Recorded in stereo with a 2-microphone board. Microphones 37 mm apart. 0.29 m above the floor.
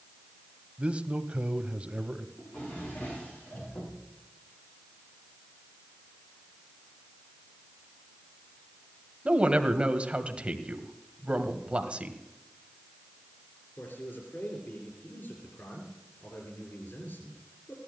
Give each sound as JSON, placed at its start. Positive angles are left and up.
{"t": 0.8, "sound": "a man speaking", "side_deg": -30, "distance_m": 1.3}
{"t": 2.4, "sound": "a drawer", "side_deg": 60, "distance_m": 10.0}
{"t": 9.2, "sound": "a woman speaking", "side_deg": -30, "distance_m": 1.8}
{"t": 13.8, "sound": "a man speaking", "side_deg": 60, "distance_m": 5.0}